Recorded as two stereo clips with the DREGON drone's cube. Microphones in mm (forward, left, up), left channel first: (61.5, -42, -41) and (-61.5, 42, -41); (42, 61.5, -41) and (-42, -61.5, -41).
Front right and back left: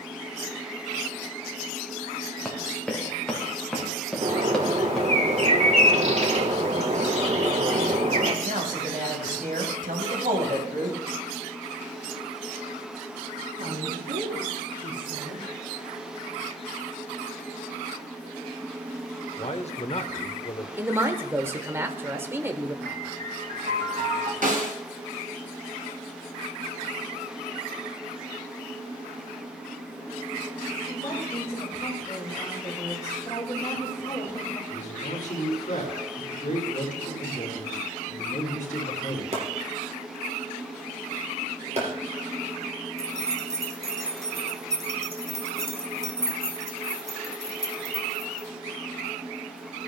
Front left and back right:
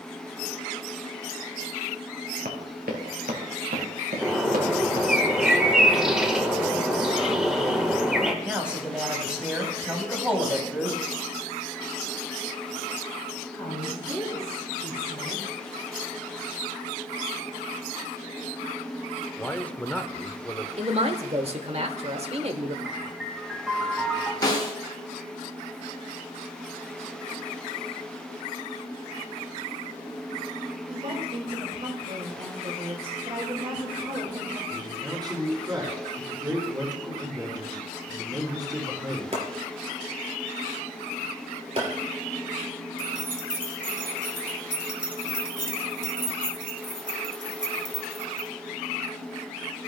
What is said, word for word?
Now, so get out of the snare. Tell me the hole of it, Ruth. On the field, he said. Why would not we? Well, the... In the minds of those who come after us, we may be the absolute fact is a great legacy of justice and no mistake behind it.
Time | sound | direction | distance
2.5 | running footsteps | 115° right | 3 m
4.2 | a bird | 150° left | 1.5 m
8.4 | a man speaking | 155° left | 3 m
13.6 | a woman speaking | 130° left | 4 m
19.4 | a man speaking | 20° right | 0.9 m
20.8 | a man speaking | 145° right | 1.0 m
22.9 | a piano | 150° left | 2.5 m
24.4 | a snare drum | 120° left | 2.5 m
30.9 | a woman speaking | 95° right | 2.5 m
34.7 | a man speaking | 65° right | 4 m
39.3 | chopping | 170° right | 3.5 m
43.0 | keys jangling | 80° left | 2.0 m